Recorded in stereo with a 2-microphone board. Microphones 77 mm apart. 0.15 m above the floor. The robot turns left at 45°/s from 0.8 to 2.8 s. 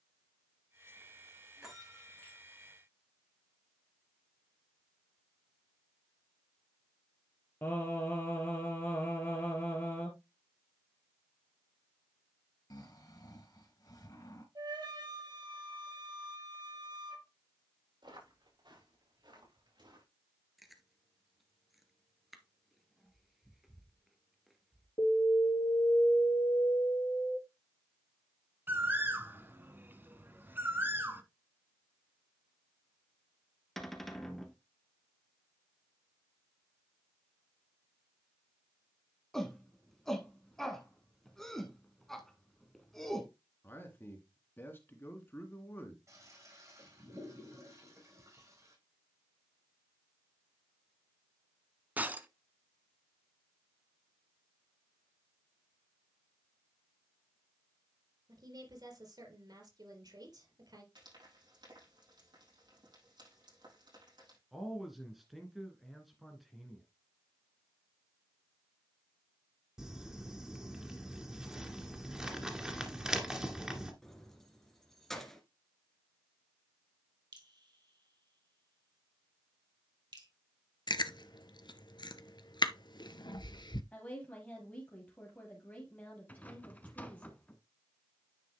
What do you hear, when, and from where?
1.6 s a bell: 170° right, 2.5 m; by 2.4 s 155° left, 2.5 m
7.6 s singing: 25° left (ahead or behind), 3 m
12.7 s snoring: 50° left (ahead or behind), 1.8 m
14.6 s a flute: 65° right (ahead or behind), 4 m
18.0 s footsteps: 85° right, 6 m
20.6 s chewing: centre (ahead or behind), 1.4 m
25.0 s an alarm: 50° left (ahead or behind), 3 m
28.7 s a bird: 30° right (ahead or behind), 0.9 m
33.8 s a cupboard door: 5° left (ahead or behind), 1.1 m
39.3 s a shout: 5° left (ahead or behind), 1.1 m
43.6 s a man speaking: 30° left (ahead or behind), 2 m
46.1 s a toilet flushing: 45° right (ahead or behind), 5 m
52.0 s breaking glass: 25° right (ahead or behind), 0.8 m
58.3 s a woman speaking: 60° right (ahead or behind), 3.5 m
61.0 s frying: 75° right (ahead or behind), 6 m
64.5 s a man speaking: 5° right (ahead or behind), 1.5 m
69.8 s crumpling: 10° right (ahead or behind), 1.7 m
74.0 s keys jangling: 5° left (ahead or behind), 1.7 m
77.3 s dripping: 70° right (ahead or behind), 2.5 m
80.9 s chewing: 75° left (ahead or behind), 0.6 m
83.9 s a woman speaking: 20° left (ahead or behind), 4 m
86.3 s a rattle: 20° left (ahead or behind), 1.0 m